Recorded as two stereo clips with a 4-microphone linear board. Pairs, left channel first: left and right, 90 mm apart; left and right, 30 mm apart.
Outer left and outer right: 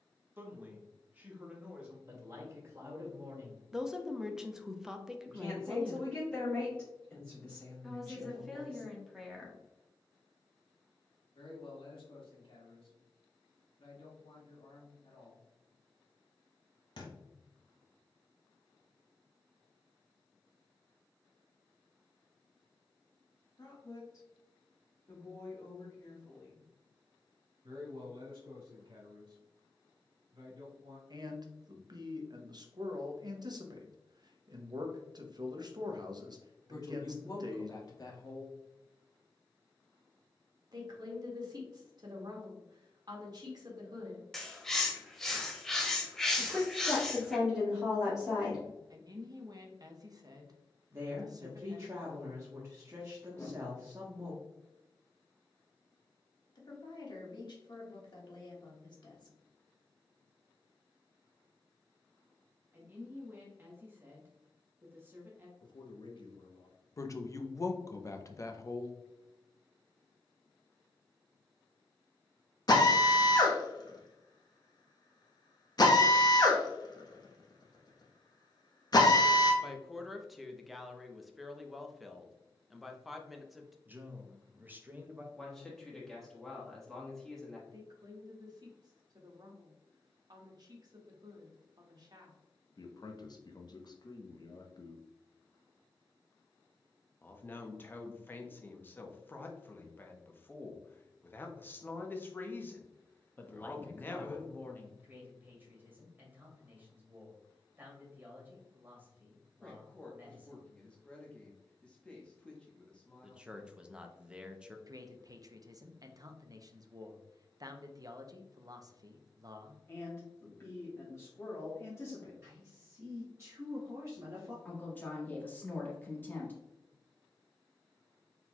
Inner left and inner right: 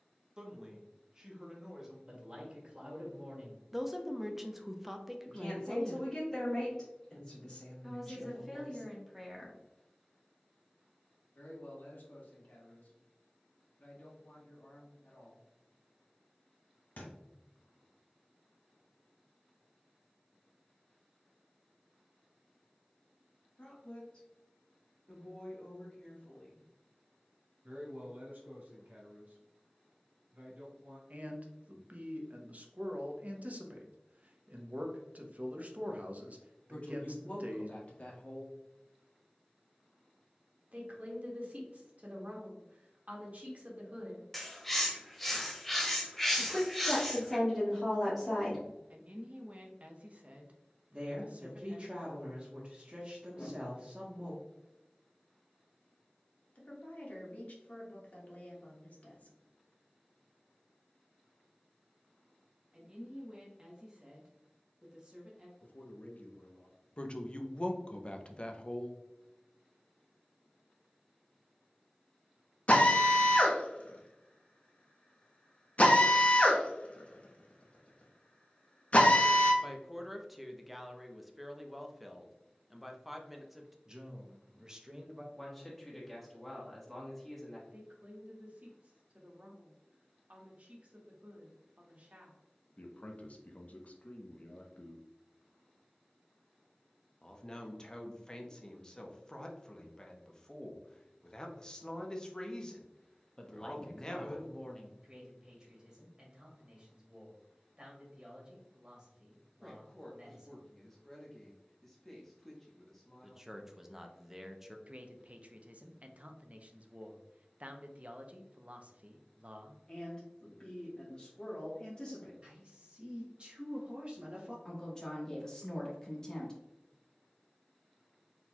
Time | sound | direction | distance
0.4 | a man speaking | 25° right (ahead or behind) | 0.9 m
2.1 | a man speaking | 35° right (ahead or behind) | 1.6 m
3.7 | a woman speaking | 5° right (ahead or behind) | 0.6 m
5.3 | a woman speaking | 15° left (ahead or behind) | 2.0 m
7.8 | a woman speaking | centre (ahead or behind) | 1.2 m
11.3 | a man speaking | 80° left | 1.8 m
17.0 | a thud | 60° left (ahead or behind) | 1.4 m
23.6 | a woman speaking | 40° left (ahead or behind) | 1.3 m
27.6 | a man speaking | 70° right (ahead or behind) | 1.7 m
31.1 | a man speaking | 50° right (ahead or behind) | 0.7 m
36.7 | a woman speaking | 45° left (ahead or behind) | 1.5 m
40.7 | a woman speaking | 50° right (ahead or behind) | 1.5 m
44.3 | a bird | 5° left (ahead or behind) | 0.8 m
46.4 | a woman speaking | 5° right (ahead or behind) | 1.8 m
48.9 | a woman speaking | 45° right (ahead or behind) | 0.8 m
50.9 | a woman speaking | 30° right (ahead or behind) | 1.0 m
53.3 | a whoosh | 35° left (ahead or behind) | 1.1 m
56.5 | a woman speaking | 55° left (ahead or behind) | 1.3 m
62.7 | a woman speaking | 25° right (ahead or behind) | 1.0 m
65.6 | a man speaking | 60° left (ahead or behind) | 0.9 m
67.0 | a woman speaking | 35° left (ahead or behind) | 0.5 m
72.7 | a drill | 50° left (ahead or behind) | 0.9 m
79.6 | a woman speaking | centre (ahead or behind) | 0.6 m
83.8 | a man speaking | 20° right (ahead or behind) | 0.6 m
85.3 | a man speaking | centre (ahead or behind) | 1.3 m
87.7 | a woman speaking | 50° right (ahead or behind) | 1.3 m
92.8 | a man speaking | 50° left (ahead or behind) | 0.7 m
97.2 | a man speaking | 20° left (ahead or behind) | 0.7 m
103.4 | a man speaking | 20° left (ahead or behind) | 0.8 m
105.0 | a man speaking | 20° right (ahead or behind) | 2.0 m
109.6 | a woman speaking | 15° left (ahead or behind) | 0.8 m
113.2 | a man speaking | 10° right (ahead or behind) | 0.6 m
114.9 | a man speaking | 45° right (ahead or behind) | 0.6 m
119.9 | a man speaking | 30° left (ahead or behind) | 1.0 m
122.4 | a man speaking | 30° right (ahead or behind) | 1.1 m
124.7 | a woman speaking | 20° left (ahead or behind) | 1.3 m